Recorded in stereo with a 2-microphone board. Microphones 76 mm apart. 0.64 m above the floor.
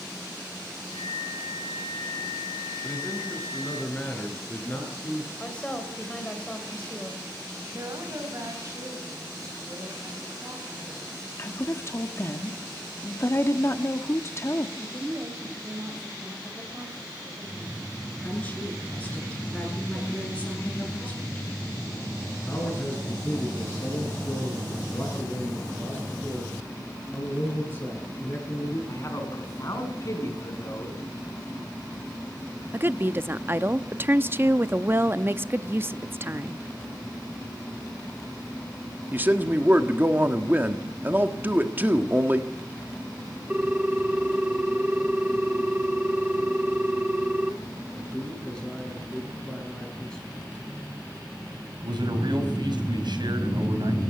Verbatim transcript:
But his interest in other matters did not seem... Ourselves, behind ourselves concealed. Carol knows actually. I would have told them, but I did not know who to tell. That you might learn something of it. Howard has concluded that several skills constructed in the hospital are the room itself, connecting you. I have a profound pity for those. A good bee does not idle, but turns to with a will and makes good use of its time. He sends me word to go on and win, and I'll do it too, only... Was it a real feast we shared in overnight?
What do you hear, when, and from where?
0.9 s a flute: 60° left (ahead or behind), 1.8 m
2.8 s a man speaking: 25° left (ahead or behind), 8.5 m
5.4 s a woman speaking: 15° left (ahead or behind), 3 m
7.7 s a woman speaking: 45° right (ahead or behind), 4.5 m
11.4 s a woman speaking: 35° left (ahead or behind), 1.4 m
14.8 s a woman speaking: 30° right (ahead or behind), 4 m
18.2 s a woman speaking: 20° left (ahead or behind), 9 m
22.4 s a man speaking: 35° left (ahead or behind), 8 m
28.9 s a man speaking: 40° left (ahead or behind), 6 m
32.7 s a woman speaking: 30° right (ahead or behind), 0.6 m
39.1 s a man speaking: 25° right (ahead or behind), 1.4 m
43.5 s a ringtone: 25° right (ahead or behind), 0.9 m
47.9 s a man speaking: 10° left (ahead or behind), 8 m
51.8 s a man speaking: 70° right (ahead or behind), 4.5 m